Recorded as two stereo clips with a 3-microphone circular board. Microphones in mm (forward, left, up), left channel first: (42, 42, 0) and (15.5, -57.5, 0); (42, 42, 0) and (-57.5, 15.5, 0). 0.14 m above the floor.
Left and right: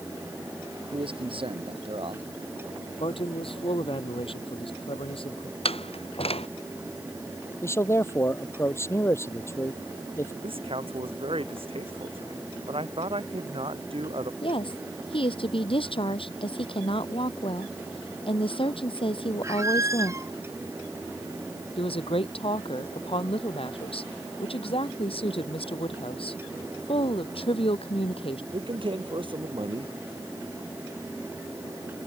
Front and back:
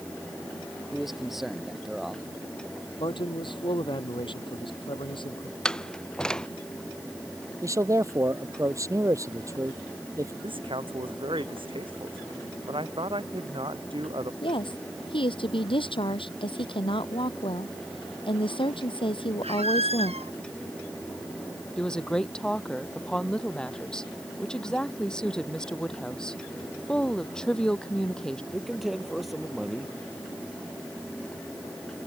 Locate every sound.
0.9 s a man speaking: 80° right
3.0 s a man speaking: 50° left
5.7 s a door slam: 100° left
7.6 s a man speaking: 140° left
10.4 s a man speaking: 135° right
14.4 s a woman speaking: 45° left
19.4 s a squeak: 165° right
21.8 s a woman speaking: 100° left
28.5 s a man speaking: 75° right